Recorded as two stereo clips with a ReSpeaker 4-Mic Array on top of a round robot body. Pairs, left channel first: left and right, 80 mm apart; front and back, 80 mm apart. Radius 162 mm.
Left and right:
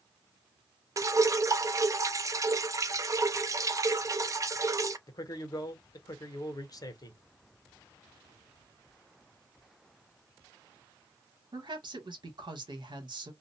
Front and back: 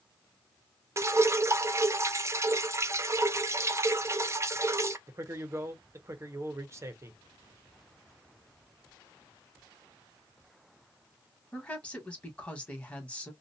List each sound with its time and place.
1.0 s dripping: 130° right, 0.5 m
5.1 s a man speaking: 125° left, 0.8 m
11.5 s a woman speaking: 75° right, 1.2 m